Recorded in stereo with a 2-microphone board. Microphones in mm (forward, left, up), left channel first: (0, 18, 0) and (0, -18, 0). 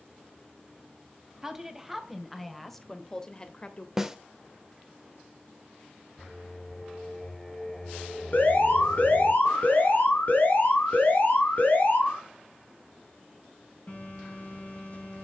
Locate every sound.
1.4 s a woman speaking: 15° right (ahead or behind), 2 m; by 3.9 s 35° left (ahead or behind), 1.2 m
4.0 s a snare drum: 15° right (ahead or behind), 0.8 m
6.2 s singing: 10° left (ahead or behind), 1.1 m
8.3 s an alarm: 50° left (ahead or behind), 3 m
13.9 s a phone buzzing: 45° left (ahead or behind), 6 m